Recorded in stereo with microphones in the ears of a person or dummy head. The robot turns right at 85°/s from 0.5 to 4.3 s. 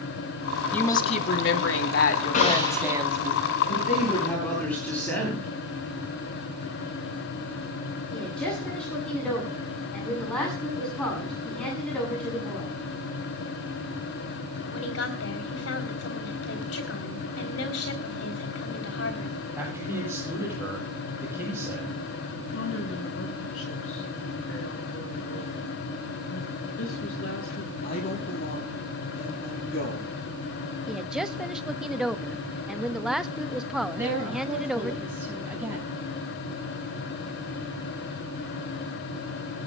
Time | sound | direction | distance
0.7 | a woman speaking | 10° left | 3 m
2.3 | a gunshot | 135° left | 5.5 m
3.7 | a man speaking | 120° left | 9.5 m
8.1 | a woman speaking | 5° left (ahead or behind) | 8 m
14.7 | a woman speaking | 75° left (ahead or behind) | 3.5 m
19.6 | a man speaking | 15° right (ahead or behind) | 9 m
22.4 | a woman speaking | 85° left | 6.5 m
27.8 | a man speaking | 50° left (ahead or behind) | 5.5 m
30.9 | a woman speaking | 5° right (ahead or behind) | 0.7 m
34.0 | a woman speaking | 15° right (ahead or behind) | 6 m